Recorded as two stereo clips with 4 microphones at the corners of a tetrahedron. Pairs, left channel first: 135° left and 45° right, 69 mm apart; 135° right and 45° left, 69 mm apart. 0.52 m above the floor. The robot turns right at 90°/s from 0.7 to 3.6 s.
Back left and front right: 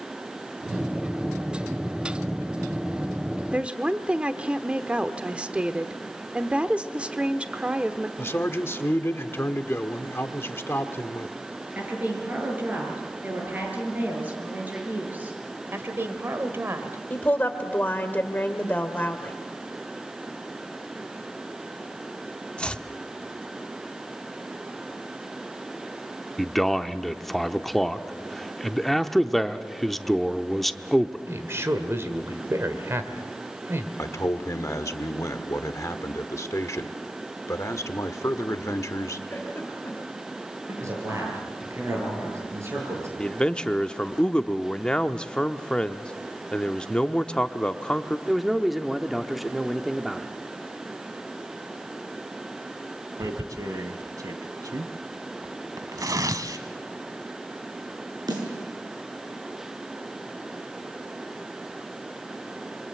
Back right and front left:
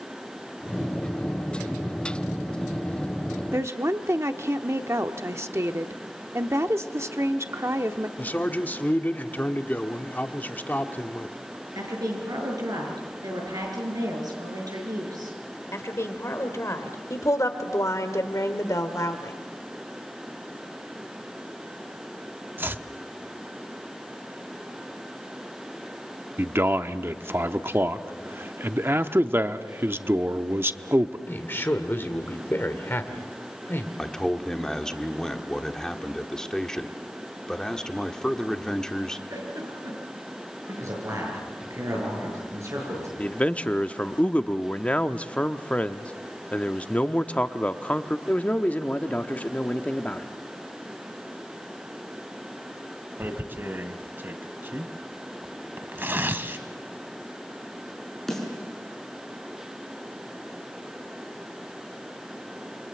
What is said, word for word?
"There's one thing I can't make out," I stated, "and that is the strange cry of my—" The sergeant saluted and turned to go when the officer stopped him with, "After being partly dry, there were pads and nails for winter use." After being partly dry, he pulled up the blind and rang the bell loudly. He dined at five o'clock, and after that his door was open. "I'm sure Lizzie will be very happy." I told him as we went what had happened at the station, but as to my further adventures... It was a laugh, a pair of arms, and circles. The adventurers from Oogaboo were now his firm friends, and there was no more talk about Concord. There was no reason why the doctor should know anything about it. Prepare, take two.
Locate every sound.
3.5 s a woman speaking: 15° left, 1.0 m; by 8.1 s 20° left, 1.0 m
8.2 s a man speaking: 170° left, 1.1 m
11.8 s a woman speaking: 20° left, 7 m
15.7 s a woman speaking: 95° right, 2 m
17.1 s a woman speaking: 165° right, 1.8 m
22.6 s chopping: 75° left, 0.6 m
26.4 s a man speaking: 50° left, 0.8 m
31.3 s a man speaking: 85° right, 1.7 m
34.0 s a man speaking: 145° left, 1.2 m
39.3 s a giggle: 75° left, 7 m
40.7 s a man speaking: straight ahead, 9 m
43.2 s a man speaking: 170° right, 0.7 m
48.3 s a man speaking: 125° right, 0.8 m
53.2 s tearing paper: 15° right, 1.2 m
58.3 s a snare drum: 50° right, 6.5 m